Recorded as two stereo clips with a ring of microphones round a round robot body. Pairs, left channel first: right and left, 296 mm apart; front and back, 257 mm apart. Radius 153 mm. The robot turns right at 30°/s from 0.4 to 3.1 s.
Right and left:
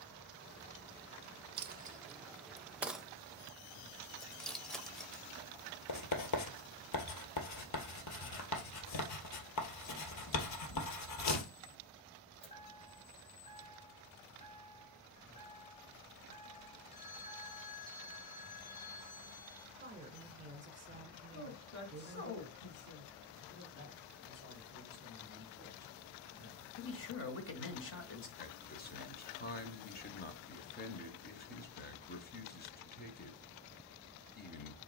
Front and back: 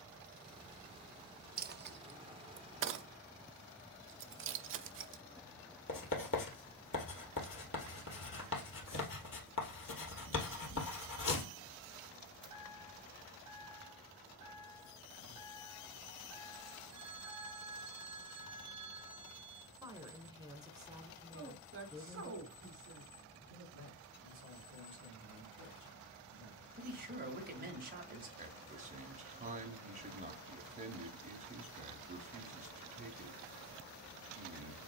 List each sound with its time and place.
1.6 s a dropped coin: 135° left, 0.5 m; by 5.2 s 175° right, 0.5 m
5.9 s writing: 50° right, 1.5 m
12.4 s a chime: 160° right, 2.5 m
16.9 s a phone ringing: 150° right, 3 m
19.8 s a woman speaking: 120° left, 1.4 m
21.3 s a woman speaking: 145° right, 2 m
23.5 s a man speaking: 140° right, 3 m
26.8 s a man speaking: 130° right, 1.6 m
28.4 s a man speaking: 130° right, 1.1 m